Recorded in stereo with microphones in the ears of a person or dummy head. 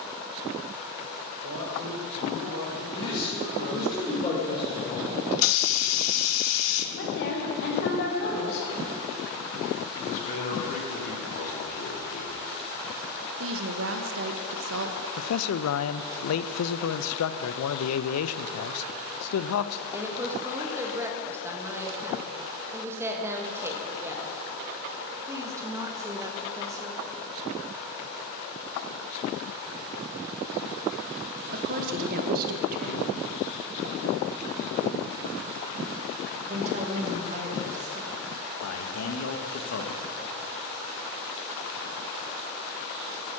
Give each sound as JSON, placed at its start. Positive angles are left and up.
{"t": 1.4, "sound": "a man speaking", "side_deg": -80, "distance_m": 4.5}
{"t": 3.0, "sound": "a man speaking", "side_deg": 30, "distance_m": 5.5}
{"t": 5.3, "sound": "a hiss", "side_deg": 80, "distance_m": 1.0}
{"t": 7.0, "sound": "a woman speaking", "side_deg": 65, "distance_m": 3.5}
{"t": 10.0, "sound": "a man speaking", "side_deg": 45, "distance_m": 3.0}
{"t": 13.4, "sound": "a woman speaking", "side_deg": -65, "distance_m": 1.0}
{"t": 15.2, "sound": "a man speaking", "side_deg": 85, "distance_m": 0.6}
{"t": 19.9, "sound": "a woman speaking", "side_deg": -10, "distance_m": 1.9}
{"t": 25.3, "sound": "a woman speaking", "side_deg": -15, "distance_m": 1.4}
{"t": 31.5, "sound": "a woman speaking", "side_deg": -45, "distance_m": 1.3}
{"t": 36.5, "sound": "a woman speaking", "side_deg": -35, "distance_m": 1.7}
{"t": 38.6, "sound": "a man speaking", "side_deg": 60, "distance_m": 1.5}